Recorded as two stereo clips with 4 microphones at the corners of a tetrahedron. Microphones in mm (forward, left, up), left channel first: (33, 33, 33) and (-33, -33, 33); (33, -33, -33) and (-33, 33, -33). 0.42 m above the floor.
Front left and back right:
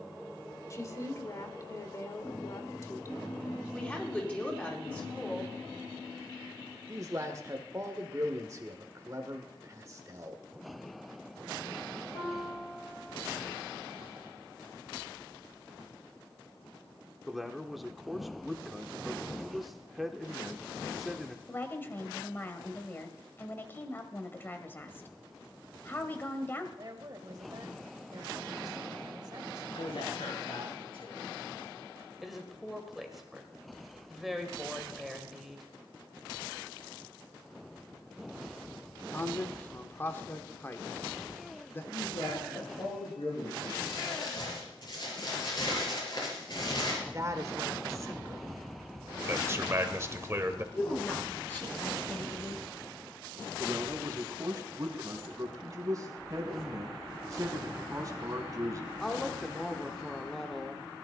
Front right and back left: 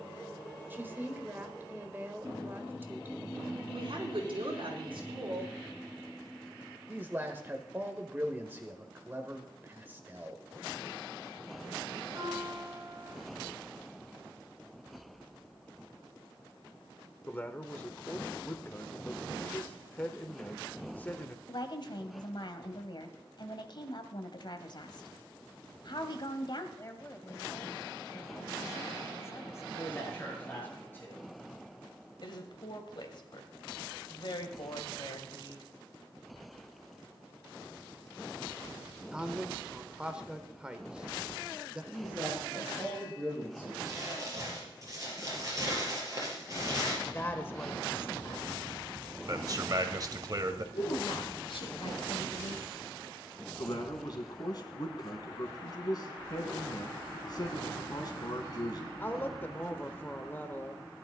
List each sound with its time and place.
0.7 s a woman speaking: 80° left, 1.5 m
3.7 s a woman speaking: 120° left, 4 m
6.9 s a man speaking: 170° right, 1.1 m
12.1 s a piano: 80° left, 7 m
17.3 s a man speaking: 50° right, 0.9 m
21.5 s a woman speaking: 20° right, 1.6 m
26.8 s a woman speaking: 100° right, 1.7 m
29.7 s a man speaking: 25° left, 8 m
32.2 s a woman speaking: 45° right, 2 m
39.1 s a man speaking: 70° left, 1.1 m
41.9 s a man speaking: 40° left, 6.5 m
43.9 s crumpling: 85° left, 5.5 m
47.1 s a woman speaking: 100° right, 1.3 m
49.3 s a man speaking: 170° left, 1.3 m
50.7 s a woman speaking: 25° right, 5 m
53.6 s a man speaking: 85° right, 3 m
59.0 s a woman speaking: 35° right, 1.1 m